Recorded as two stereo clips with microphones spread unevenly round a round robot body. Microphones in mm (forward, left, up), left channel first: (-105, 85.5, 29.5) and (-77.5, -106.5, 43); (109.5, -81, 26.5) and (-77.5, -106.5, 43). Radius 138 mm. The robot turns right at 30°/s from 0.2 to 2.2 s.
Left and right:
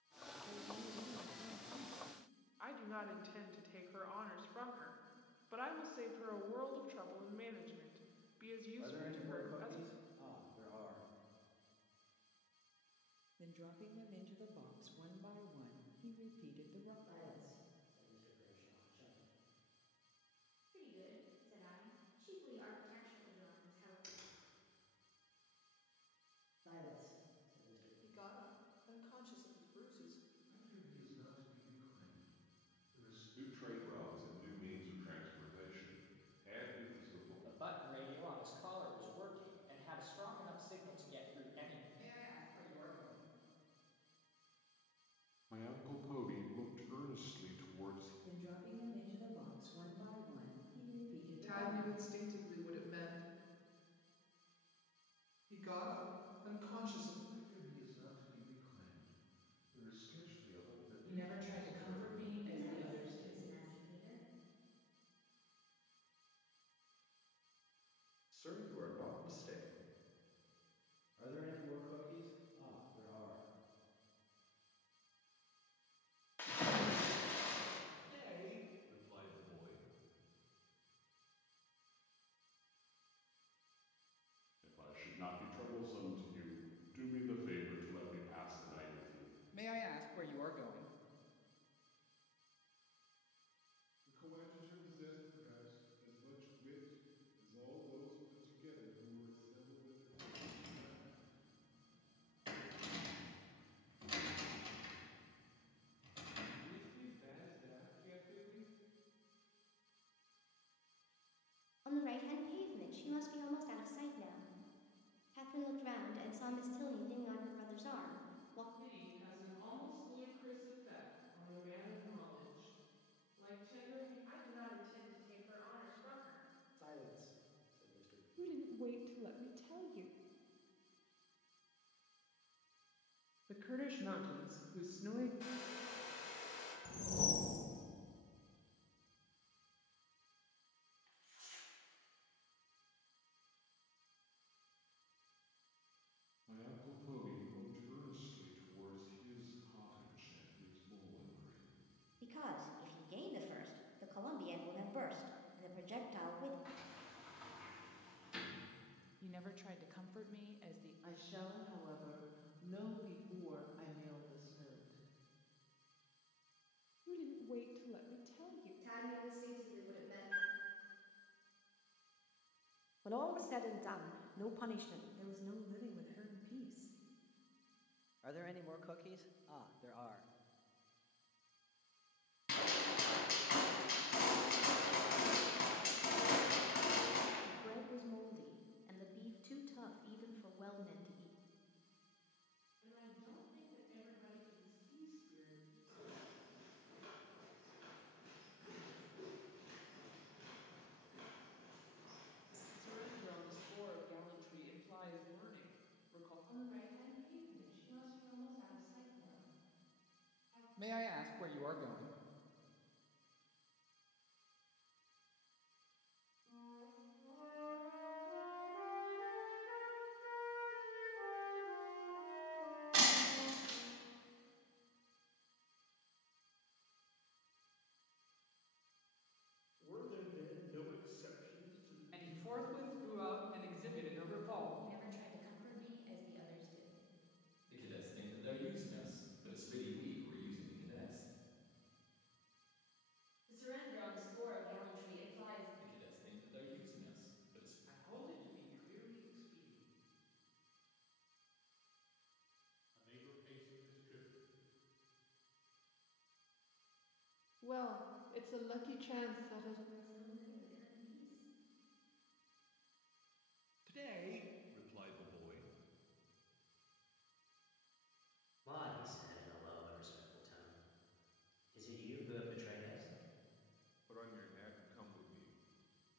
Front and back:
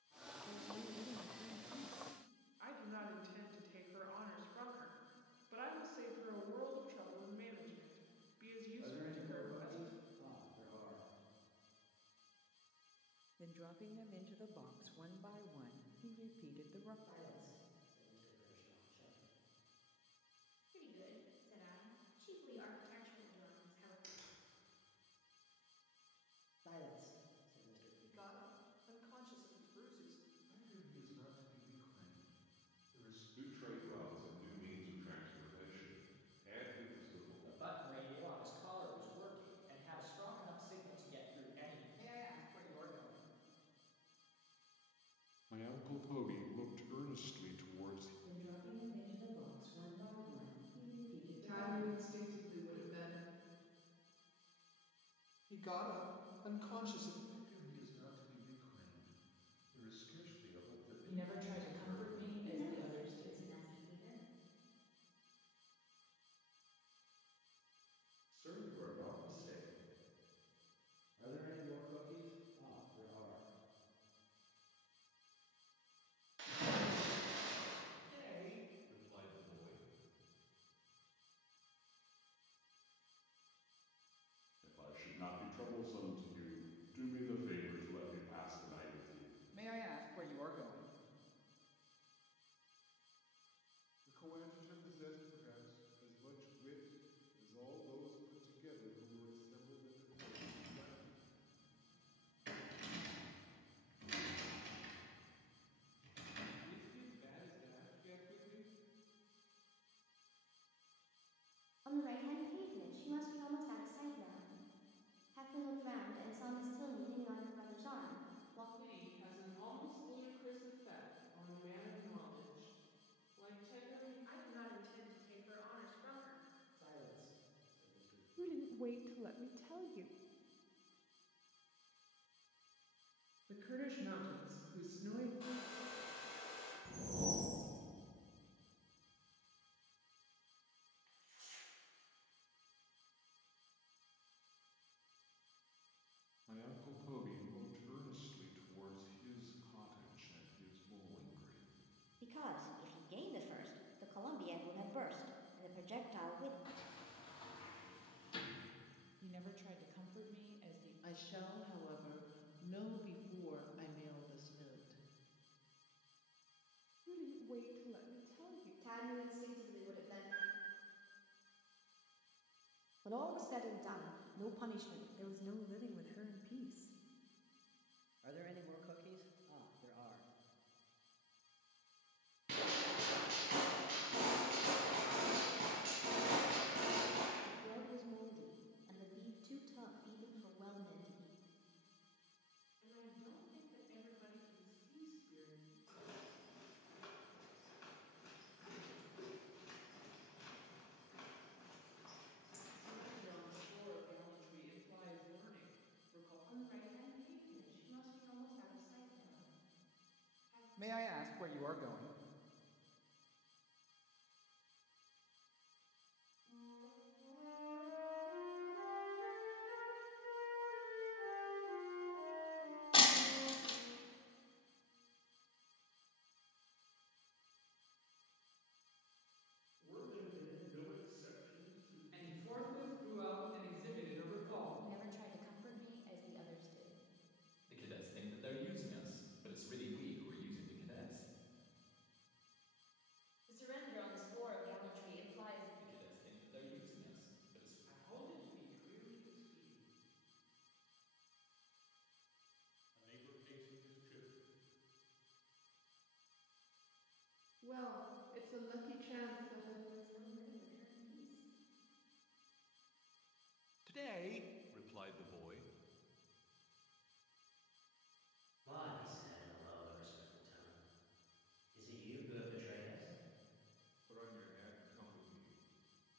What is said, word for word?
I do not intend to take her honors from her, but I will save her a world of trouble in management, be as Are there useful any to more her as cookies? Ah, there are. Then dropping them into the box one by one, he repeated the roll. "Silence," said Mister Kershaw sharply. "Pretty good," said I. "Chiefly architectural drawings, however." "Silence," said Mister He got up, unconscious of his bruises. I fear he is about to meet Ukraine. There is new trade routes and new means of transportation, and it was the bo- The button radio on his collar was working and had a strong enough signal to get through anything. "May I ask where you are going?" My Uncle Toby looked earnestly towards him. Then dropping them into the box one by one, he repeated the Dad knew instinctively what it meant. He got up, unconscious of... I fear he is about to meet Ukraine. There is scarcely a hope that... He never tried to comfort me as the others did. Master Peter? Sir, you are not mistaken. Are there any more cookies? Ah, there are. Nay, replied the boy. If I should not be troublesome to you, do me the favor to let me pass the night with you. May I ask where you are going? The coadjutor possessed perhaps as much wit as all those put together who were assembled at the court this time. Can these be as bad as that? He asked quickly. On the right-hand pavement. She must be almost out of sight now. Catherine looked round and saw Miss Tilney leaning on her brother's arm. While Pity has an almost ludicrous effect on a man of knowledge. Like tender... I do not intend to take her honors from her. Silence, said Mister You didn't wait to let me tell you. The Kurdish mountains, whose snowy... My Uncle Toby looked earnestly towards his cottage at his Bowling Green. Because, if you gain the first, the Columbiad will have burst, and the projectile with... You never tried to comfort me as the... I shall, however, know before I mail the spirit. You didn't wait to let me tell you. Tad knew instinctively what it meant. When all was said and done, no punishment, there was no living with her in peace. Are there any more cookies? Ah, there are. The bread was moldy, and the beef too tough even for well men to eat. And I don't think that everybody can see spirit either. Surrender on the score of gallantry implies learning. Recall on the right-hand pavement. She must be almost out of sight now. Have... May I ask where you are going? Were there then no exceptions to the... And he forthwith drew out and exhibited a revolver. You never tried to comfort me as the others did. The cadets think that they're using us, but it's really we who are using the cadets. The surrender on the score of gallantry implies... The cadets think that they're using us, but it's... I hold it to be clearly expedient. A neighbor pacing his tribune. Well, it's a lucky chance that has... There was no living with her in peace. Today, replied the boy. Maud, he said in a low but respectful tone, is it you who have betrayed us? Put on your hat and come with me.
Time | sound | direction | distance
0.5 | a woman speaking | 75° right | 0.7 m
2.6 | a woman speaking | 165° right | 1.1 m
8.8 | a man speaking | 160° right | 1.6 m
13.4 | a woman speaking | 90° right | 0.7 m
17.1 | a man speaking | 35° right | 3 m
20.7 | a woman speaking | 25° right | 2 m
24.0 | a finger snap | 130° right | 2.5 m
26.6 | a man speaking | 35° right | 1.2 m
28.0 | a woman speaking | 95° left | 1.2 m
30.5 | a man speaking | 65° right | 3 m
33.4 | a man speaking | 135° right | 1.6 m
37.4 | a man speaking | 150° right | 1.7 m
41.9 | a man speaking | 60° right | 3 m
45.5 | a man speaking | 25° left | 0.7 m
48.2 | a woman speaking | 140° right | 1.7 m
51.4 | a woman speaking | 135° left | 2.5 m
55.5 | a woman speaking | 55° right | 1.5 m
57.3 | a man speaking | 10° right | 3.5 m
61.0 | a woman speaking | 110° right | 3 m
62.5 | a woman speaking | 50° right | 2.0 m
68.3 | a man speaking | 175° right | 2.5 m
71.2 | a man speaking | 140° left | 2.5 m
76.4 | a splash | 175° left | 1.3 m
78.0 | a man speaking | 150° right | 2.5 m
84.6 | a man speaking | straight ahead | 1.2 m
89.5 | a man speaking | 100° left | 0.6 m
94.1 | a man speaking | 60° right | 1.6 m
100.1 | a rattle | 150° right | 1.6 m
106.6 | a man speaking | 10° right | 1.3 m
111.8 | a woman speaking | 115° left | 1.0 m
118.8 | a woman speaking | 50° right | 1.8 m
124.2 | a woman speaking | 20° right | 2 m
126.8 | a man speaking | straight behind | 2 m
128.4 | a woman speaking | 95° right | 0.5 m
133.5 | a woman speaking | 165° right | 0.9 m
135.4 | a hair dryer | 60° left | 0.9 m
136.8 | a whoosh | 125° left | 1.2 m
141.1 | tearing paper | 130° right | 1.8 m
146.5 | a man speaking | 80° right | 1.2 m
152.2 | a woman speaking | 125° right | 1.0 m
156.7 | a sliding door | 5° left | 0.8 m
159.2 | a woman speaking | 170° right | 0.6 m
161.0 | a woman speaking | straight ahead | 0.8 m
167.1 | a woman speaking | 110° left | 0.6 m
168.8 | a woman speaking | 105° right | 1.2 m
170.3 | a flute | 165° right | 1.3 m
173.1 | a woman speaking | 145° left | 0.7 m
175.2 | a woman speaking | 30° right | 0.7 m
178.2 | a man speaking | 175° right | 0.5 m
182.5 | a gunshot | 135° left | 2 m
187.4 | a woman speaking | 150° left | 0.8 m
192.8 | a woman speaking | 30° right | 2.5 m
195.9 | a rattle | 65° right | 3.5 m
202.7 | a woman speaking | 150° left | 1.4 m
206.5 | a woman speaking | 15° right | 2.5 m
210.8 | a man speaking | 115° right | 0.6 m
216.5 | a flute | 150° right | 3 m
222.9 | breaking glass | 55° right | 0.9 m
229.8 | a man speaking | 160° left | 2.5 m
232.1 | a man speaking | 165° right | 2.5 m
234.8 | a woman speaking | 100° right | 1.5 m
237.7 | a man speaking | 75° right | 3 m
243.5 | a woman speaking | 50° right | 3 m
245.8 | a man speaking | 130° right | 2.5 m
247.9 | a man speaking | 130° right | 2.5 m
252.9 | a man speaking | 5° left | 1.7 m
257.6 | a woman speaking | 150° left | 0.8 m
259.9 | a woman speaking | 65° right | 2.5 m
263.9 | a man speaking | 75° right | 0.7 m
268.6 | a man speaking | 170° left | 3 m
274.1 | a man speaking | 165° left | 1.2 m